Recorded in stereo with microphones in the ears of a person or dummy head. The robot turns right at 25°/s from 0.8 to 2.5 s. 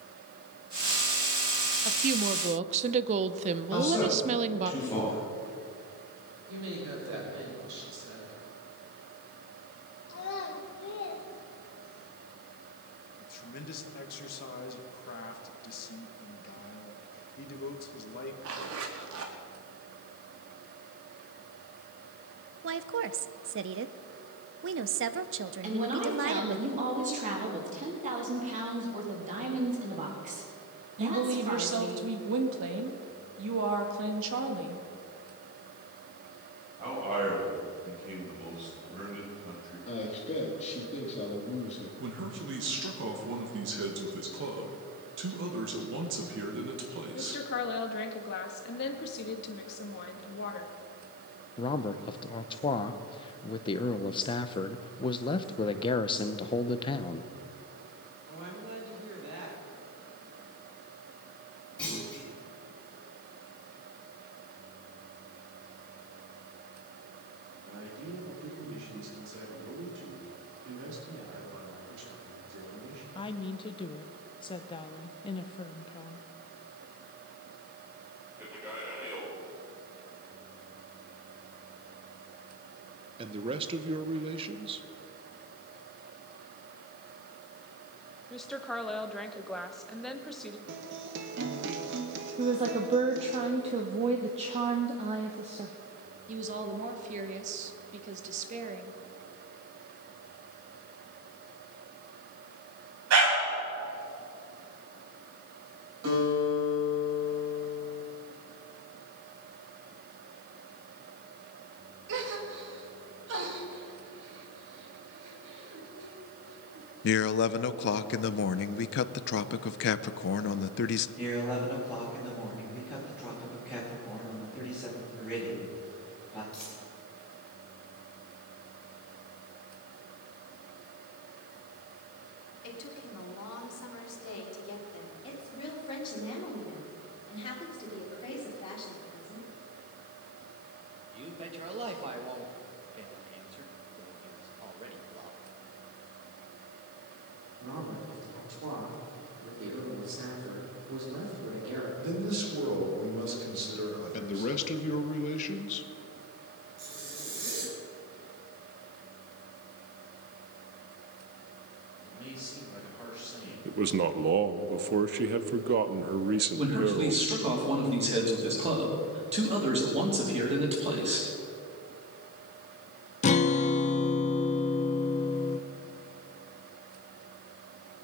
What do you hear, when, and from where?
1.9 s a woman speaking: 50° right (ahead or behind), 0.5 m; by 4.7 s 35° right (ahead or behind), 0.5 m
3.7 s a man speaking: 15° left (ahead or behind), 5 m
6.5 s a woman speaking: 75° right (ahead or behind), 5 m
10.1 s a child speaking: 55° left (ahead or behind), 1.2 m
13.2 s a man speaking: 55° left (ahead or behind), 1.6 m
18.4 s a zipper: 70° right (ahead or behind), 1.5 m
22.6 s a woman speaking: 60° right (ahead or behind), 0.6 m
25.6 s a woman speaking: 40° right (ahead or behind), 2.5 m
31.0 s a woman speaking: 70° right (ahead or behind), 1.5 m
36.8 s a man speaking: 35° right (ahead or behind), 6 m
39.9 s a man speaking: 35° left (ahead or behind), 3 m
42.0 s a man speaking: 60° right (ahead or behind), 1.5 m
47.1 s a woman speaking: 55° left (ahead or behind), 1.8 m
51.6 s a man speaking: 25° left (ahead or behind), 0.7 m
58.3 s a woman speaking: 65° right (ahead or behind), 3.5 m
61.8 s a clunk: 10° left (ahead or behind), 5 m
67.7 s a man speaking: 70° right (ahead or behind), 3 m
73.2 s a woman speaking: 25° left (ahead or behind), 0.8 m
78.4 s a man speaking: 10° right (ahead or behind), 5 m
83.2 s a man speaking: 30° right (ahead or behind), 0.9 m
88.3 s a woman speaking: 5° left (ahead or behind), 0.9 m
90.7 s a guitar: 60° right (ahead or behind), 1.2 m
92.4 s a woman speaking: 35° right (ahead or behind), 0.8 m
96.3 s a woman speaking: 40° right (ahead or behind), 1.3 m
103.1 s a dog barking: 80° right, 4 m
106.0 s a guitar: 80° right, 5 m
112.1 s a gasp: 65° right (ahead or behind), 1.8 m
117.0 s a man speaking: 55° left (ahead or behind), 0.6 m
121.2 s a man speaking: 5° right (ahead or behind), 7 m
126.5 s a dropped coin: 5° left (ahead or behind), 5.5 m
132.6 s a woman speaking: 75° left (ahead or behind), 2.5 m
135.2 s a woman speaking: 30° left (ahead or behind), 3.5 m
141.1 s a man speaking: 30° right (ahead or behind), 1.6 m
147.6 s a man speaking: 65° right (ahead or behind), 3 m
152.0 s a man speaking: 80° right, 4 m
154.1 s a man speaking: 40° left (ahead or behind), 1.2 m
156.8 s a zipper: 50° right (ahead or behind), 4 m
162.0 s a man speaking: 10° right (ahead or behind), 5.5 m
163.7 s a man speaking: 50° right (ahead or behind), 0.7 m
166.6 s a man speaking: 30° right (ahead or behind), 3 m
173.2 s a guitar: 40° left (ahead or behind), 0.7 m